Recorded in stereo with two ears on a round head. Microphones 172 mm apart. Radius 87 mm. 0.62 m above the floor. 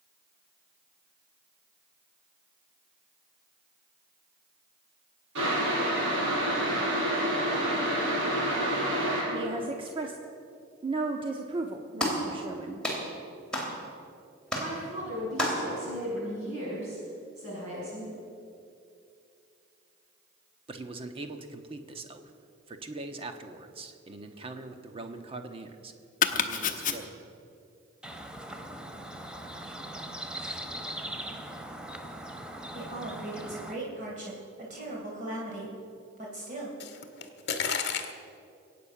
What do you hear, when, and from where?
5.3 s boiling: 65° right (ahead or behind), 5 m
9.3 s a woman speaking: 30° right (ahead or behind), 0.9 m
12.0 s a clap: 5° left (ahead or behind), 3 m
14.6 s a woman speaking: 35° right (ahead or behind), 5 m
20.7 s a man speaking: 30° right (ahead or behind), 1.0 m
26.2 s chopping: 45° left (ahead or behind), 0.9 m
28.0 s a bird: 5° right (ahead or behind), 1.1 m
32.8 s a woman speaking: 45° right (ahead or behind), 2.5 m
36.8 s a pop: 55° left (ahead or behind), 1.1 m